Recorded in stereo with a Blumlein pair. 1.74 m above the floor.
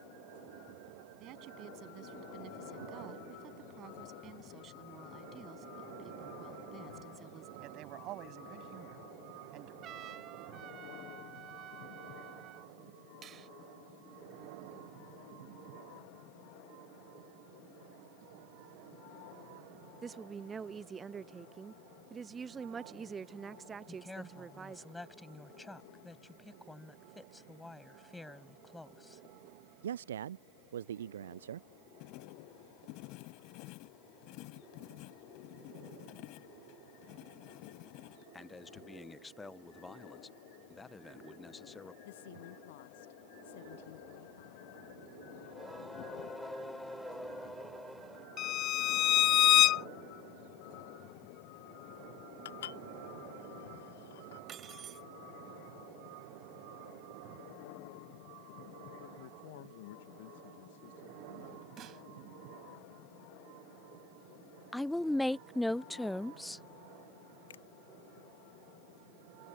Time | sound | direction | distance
1.2 | a woman speaking | 35° right | ?
7.6 | a man speaking | 35° right | ?
9.8 | a trumpet | 35° right | ?
13.2 | a finger snap | 25° right | ?
20.0 | a woman speaking | 20° right | ?
23.9 | a woman speaking | 5° left | ?
29.8 | a man speaking | 65° right | ?
32.0 | writing | 40° left | ?
38.3 | a man speaking | 10° left | ?
42.0 | a woman speaking | 55° left | ?
45.4 | singing | 5° left | ?
48.4 | a violin | 35° left | ?
52.5 | dishes clattering | 60° left | ?
54.5 | cutlery clinking | 25° right | ?
59.0 | a man speaking | 50° left | ?
61.8 | a snare drum | 30° right | ?
64.7 | a woman speaking | 5° left | ?
67.5 | a finger snap | 65° left | ?